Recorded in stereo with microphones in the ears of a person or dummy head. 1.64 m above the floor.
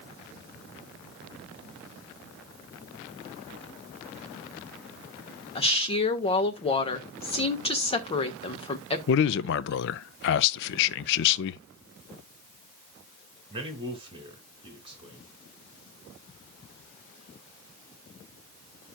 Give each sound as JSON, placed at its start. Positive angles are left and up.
{"t": 5.5, "sound": "a woman speaking", "side_deg": 30, "distance_m": 1.5}
{"t": 9.1, "sound": "a man speaking", "side_deg": 60, "distance_m": 0.6}
{"t": 13.5, "sound": "a man speaking", "side_deg": -25, "distance_m": 3.0}